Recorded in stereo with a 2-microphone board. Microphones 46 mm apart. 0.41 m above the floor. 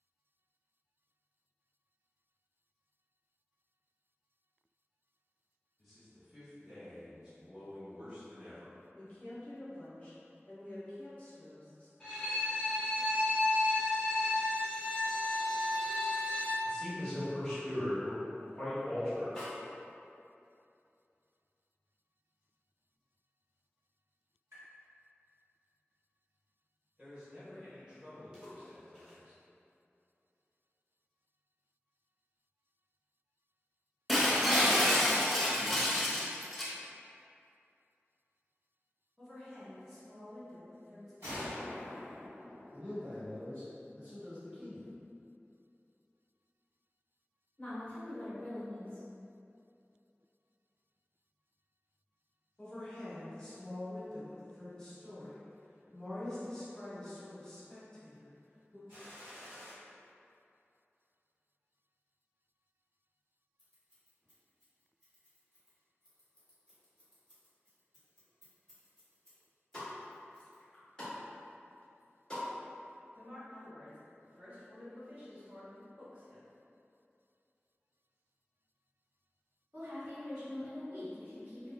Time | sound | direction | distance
5.8 | a man speaking | centre (ahead or behind) | 1.1 m
8.9 | a woman speaking | 30° left (ahead or behind) | 0.9 m
12.0 | a violin | 15° left (ahead or behind) | 1.5 m
16.6 | a man speaking | 10° left (ahead or behind) | 1.4 m
19.4 | a snare drum | 10° left (ahead or behind) | 1.0 m
24.5 | tapping | 75° right (ahead or behind) | 1.8 m
27.0 | a man speaking | 25° right (ahead or behind) | 1.6 m
28.3 | a splash | 15° right (ahead or behind) | 1.1 m
34.1 | breaking glass | 5° left (ahead or behind) | 0.5 m
39.2 | a woman speaking | 5° right (ahead or behind) | 1.0 m
41.2 | a gunshot | 65° right (ahead or behind) | 1.7 m
42.7 | a man speaking | 40° right (ahead or behind) | 1.7 m
47.6 | a woman speaking | 30° left (ahead or behind) | 0.9 m
52.6 | a woman speaking | 15° left (ahead or behind) | 0.7 m
58.9 | a gunshot | 60° right (ahead or behind) | 1.7 m
63.6 | scissors | 5° left (ahead or behind) | 1.1 m
69.7 | a pop | 15° left (ahead or behind) | 0.9 m
73.2 | a woman speaking | 45° right (ahead or behind) | 1.7 m
79.7 | a woman speaking | 65° right (ahead or behind) | 1.7 m